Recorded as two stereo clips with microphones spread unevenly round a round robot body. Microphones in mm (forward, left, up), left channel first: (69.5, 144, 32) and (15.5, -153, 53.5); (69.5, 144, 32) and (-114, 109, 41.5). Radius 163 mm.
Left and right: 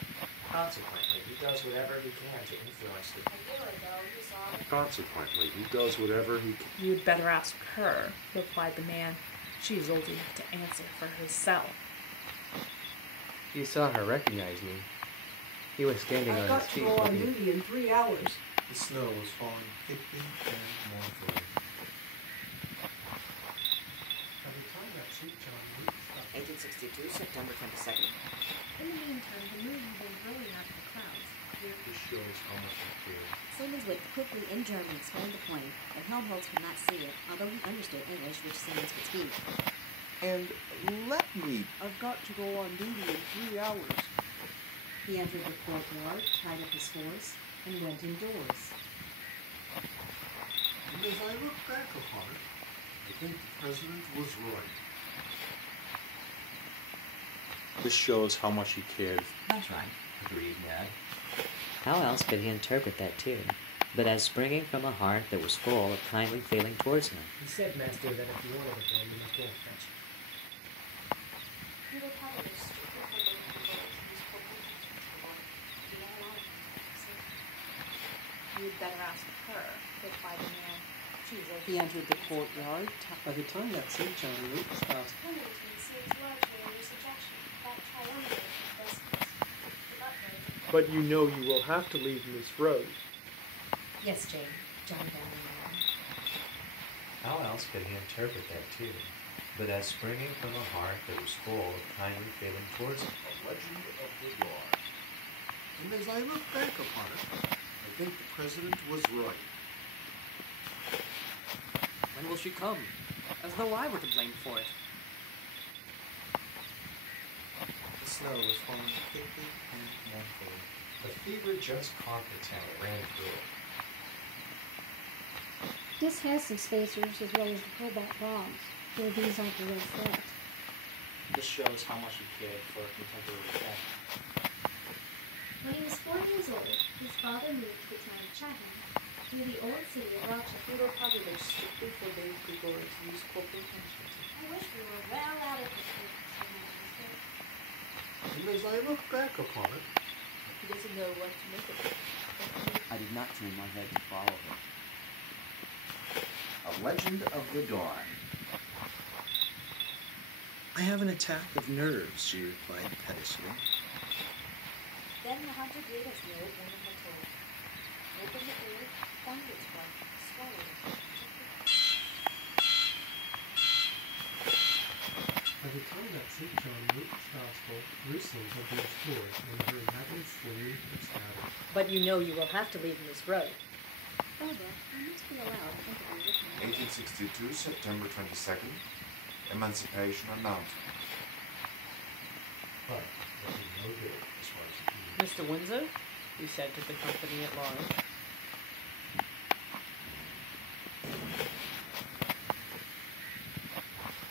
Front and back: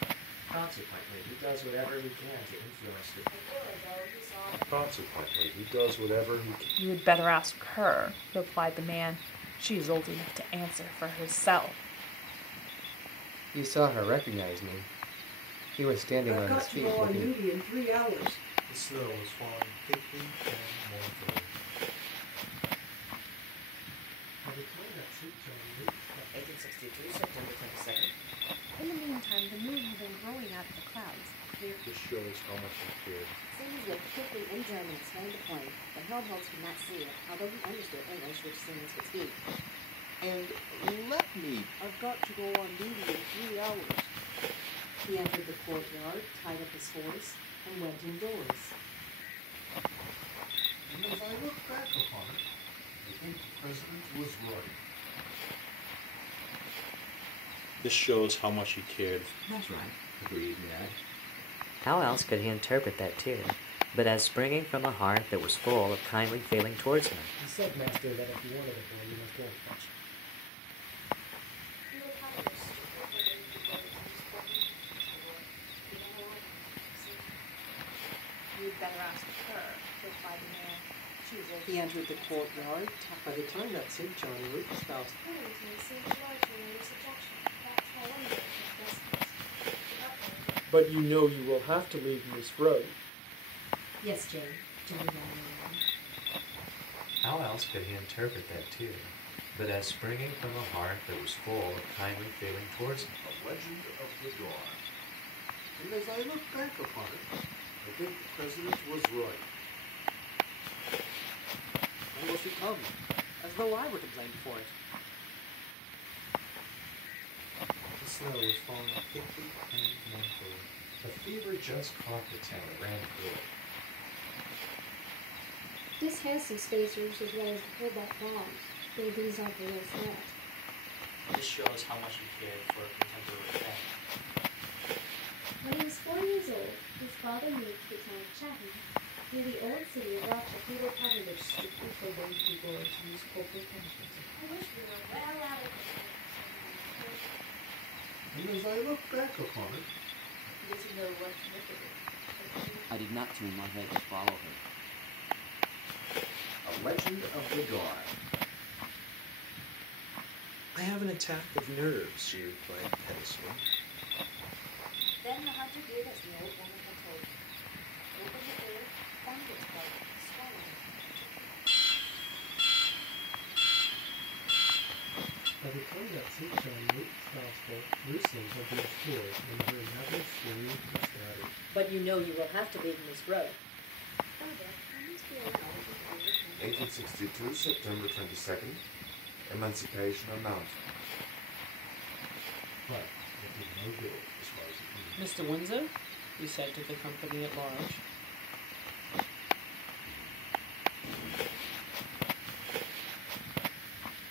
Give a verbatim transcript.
Consequently, he does whatever he can to influence the Consequently, he does whatever he can. You had better ask her, replied the man. She is old enough to answer for herself. You saw her recognize me. He was standing on his feet looking. In three hours. The snow was falling thickly and mournfully. eighteen sixty-two, September twenty-second. In the meantime, the moon had been growing out of the clouds. This shows how much it appeared. Siemens looked quickly in German, explained the point, but Helmholtz could not see it, although he understood English, which Siemens could speak. And let me... I've got to go on duty in three hours. He entered the courtyard, tied up his horse, and went indoors. And as I look back upon it, I think the president was right. This shows how much he cared. That's right, agreed Ned. How else could he interpret that tear, but as springing from a heart that was full of kindly feeling towards him? He said, Master, that if you wanted a boy, you must go and fetch him. You'd better ask her, replied the man. He entered the courtyard. By the time that Saint John reached the house, but you know you will have to leave Miss Rose. Yes, Jane. John How else could he interpret that tear, but as springing from a heart that was full of kindly feeling towards him? A legend of the law. And as I look back upon it, I think the president was right. When will she come? As though I were to blame for it. The snow was falling thickly and mournfully. The fever just caught the town ran through it. This has some spacers as well as the pullback bombs, though these aren't the real threat. This shows how much he cared for a contemporary cat. When he was four years old, his father moved to the town of Chatham, near the old city of Rochester. They published strictly for those people who use corporate pensions. I wish we were well out of this. And as I look back upon it, he doesn't know what to make of it. I did not turn my head to follow her. A legend of the dawn. I have an attack of nerves, she replied pettishly. Then the hunter did as the old woman had told him. Opened the door, found its bite, swallowed it. By the time that Saint John reached Gospel, Jerusalem had been restored, and her inhabitants were re-established. But you know you will have to leave Miss Road. Father, you must be allowed to enter. eighteen sixty-two, September twenty-second. Emancipation announced. But it did no good as far as it knew. Mister Windsor, he said to the company at large.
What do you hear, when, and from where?
0.5 s a man speaking: 115° right, 3 m
3.3 s a woman speaking: 95° right, 4.5 m
4.7 s a man speaking: 130° right, 0.9 m
6.8 s a woman speaking: 90° left, 0.8 m
13.5 s a man speaking: 150° left, 0.7 m
16.3 s a woman speaking: 125° right, 2 m
18.7 s a man speaking: 75° right, 3 m
24.4 s a man speaking: 115° right, 3.5 m
26.3 s a man speaking: 125° right, 1.1 m
28.8 s a woman speaking: 90° left, 1.0 m
31.9 s a man speaking: 70° left, 1.6 m
33.5 s a woman speaking: 90° right, 0.8 m
40.2 s a man speaking: 20° right, 0.8 m
41.8 s a woman speaking: straight ahead, 0.8 m
45.1 s a woman speaking: 60° right, 1.5 m
50.9 s a man speaking: 65° right, 3 m
57.8 s a man speaking: 10° left, 0.9 m
59.5 s a man speaking: 125° right, 3 m
61.9 s a man speaking: 65° left, 0.7 m
67.4 s a man speaking: 145° right, 2.0 m
71.9 s a woman speaking: 95° right, 4 m
78.5 s a woman speaking: straight ahead, 2 m
81.7 s a woman speaking: 15° left, 1.0 m
83.2 s a man speaking: 50° right, 1.2 m
85.2 s a woman speaking: 105° right, 3.5 m
90.7 s a woman speaking: 170° left, 0.7 m
94.0 s a woman speaking: 135° right, 2 m
97.2 s a man speaking: 20° left, 2.5 m
103.2 s a man speaking: 20° left, 3.5 m
105.8 s a man speaking: 70° right, 1.4 m
112.2 s a man speaking: straight ahead, 0.9 m
118.0 s a man speaking: 70° right, 1.9 m
121.0 s a man speaking: 80° right, 3.5 m
126.0 s a woman speaking: 125° right, 0.8 m
131.3 s a man speaking: 15° left, 3.5 m
135.6 s a woman speaking: 140° right, 2.5 m
140.7 s a woman speaking: 120° right, 1.6 m
144.3 s a woman speaking: 85° right, 4 m
148.3 s a man speaking: 135° right, 1.2 m
150.6 s a woman speaking: 25° right, 1.7 m
152.9 s a man speaking: 140° left, 0.9 m
156.6 s a man speaking: 10° right, 2.5 m
160.8 s a man speaking: 115° right, 0.8 m
165.2 s a woman speaking: 10° left, 2.5 m
171.7 s an alarm: 70° left, 1.5 m
175.6 s a man speaking: 135° right, 2.5 m
181.7 s a woman speaking: 10° right, 1.4 m
184.4 s a woman speaking: 120° right, 1.0 m
186.6 s a man speaking: 90° right, 2 m
192.9 s a man speaking: 120° right, 3.5 m
195.2 s a woman speaking: 170° left, 0.8 m
200.0 s a gunshot: 15° right, 0.8 m